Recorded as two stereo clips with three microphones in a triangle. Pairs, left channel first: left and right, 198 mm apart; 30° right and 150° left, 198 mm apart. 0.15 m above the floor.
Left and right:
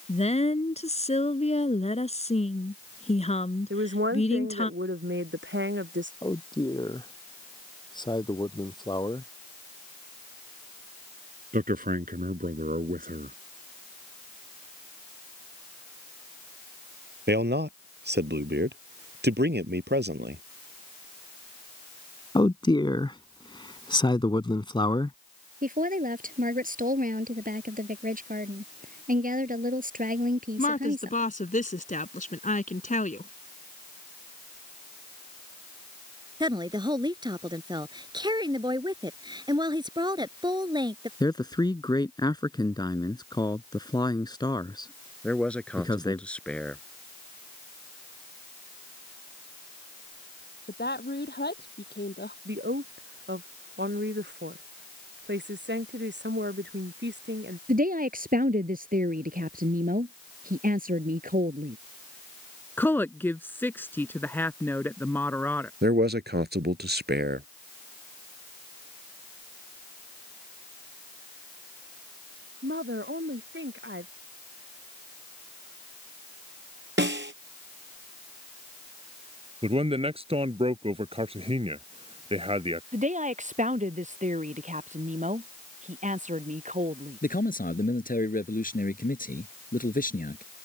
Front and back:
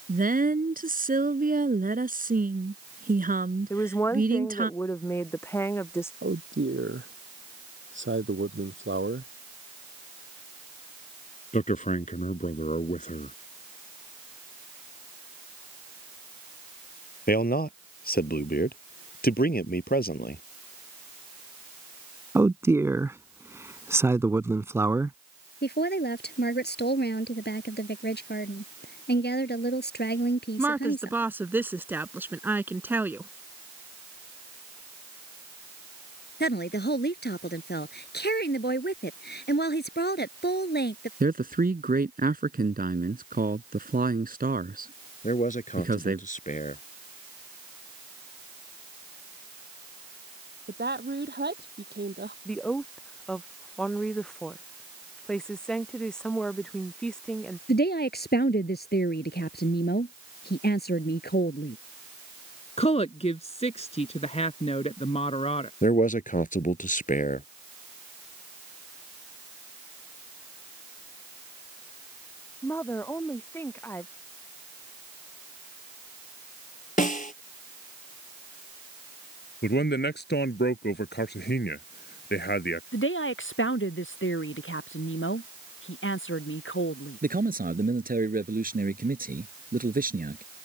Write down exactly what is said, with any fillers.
Then to Sylvia let us sing, he hummed. There was one thing that would have made the pang of dis- Oh dear, sighed the woodland flower. Doctor Frank and her brother are with her. Fail not, said Bluebeard, to bring it me presently. Oh dear, sighed the woodland flower. Before they left, Margaret stole round to the back of the vicarage garden and gathered a little straggling piece Martha's of honeysuckle. Martha's the boss of this establishment, I can tell you. Suddenly, the whole leaf toppled and fell, carrying the boy with it, and while he sprawled at full length... The They're the three great African diamonds called the Flying Stars. There was a constable despair. But that rude hut became the, the oath of Henri the Fourth. Places sanctity somewhere between feasting and... The day I expounded this theory to Captain Nemo, he answered me coldly. Culloch gives sixty to the half note at the Moderata. There was a constable to spare. Mother, only think I've... But when the next dawn broke over Cartagena, they had the... The day I expounded this theory to Captain Nemo, he answered me coldly. The Commissar of the Military Revolutionary Committee, Little Vishniak,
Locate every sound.
0.1 s a woman speaking: 130° left
3.7 s a woman speaking: 110° right
6.2 s a man speaking: 160° left
11.5 s a man speaking: 65° right
17.3 s a man speaking: 65° right
22.4 s a man speaking: 95° left
25.6 s a woman speaking: 50° right
30.6 s a woman speaking: 75° left
36.4 s a woman speaking: 25° right
41.2 s a man speaking: 150° left
45.2 s a man speaking: 5° left
50.7 s a woman speaking: 120° left
52.5 s a woman speaking: 115° right
57.7 s a woman speaking: 55° right
62.8 s a woman speaking: 15° left
65.8 s a man speaking: 70° right
72.6 s a woman speaking: 110° right
77.0 s a snare drum: 75° right
79.6 s a man speaking: 35° right
82.9 s a woman speaking: 35° right
87.2 s a man speaking: 120° left